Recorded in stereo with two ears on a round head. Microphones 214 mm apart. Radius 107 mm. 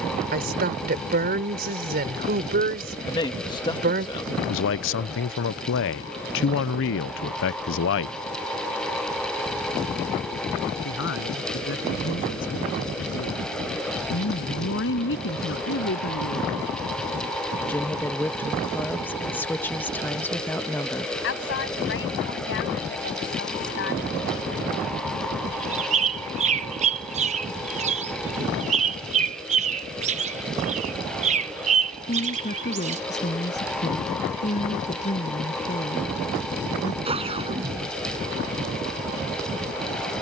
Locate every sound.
0.3 s a woman speaking: 40° right (ahead or behind)
3.1 s a man speaking: 20° left (ahead or behind)
4.4 s a man speaking: 55° left (ahead or behind)
10.8 s a man speaking: 55° left (ahead or behind)
14.1 s a woman speaking: 55° left (ahead or behind)
17.7 s a woman speaking: 10° left (ahead or behind)
21.2 s a woman speaking: 55° left (ahead or behind)
25.5 s a bird: 30° right (ahead or behind)
32.0 s a woman speaking: 30° left (ahead or behind)
37.0 s a whoosh: 25° right (ahead or behind)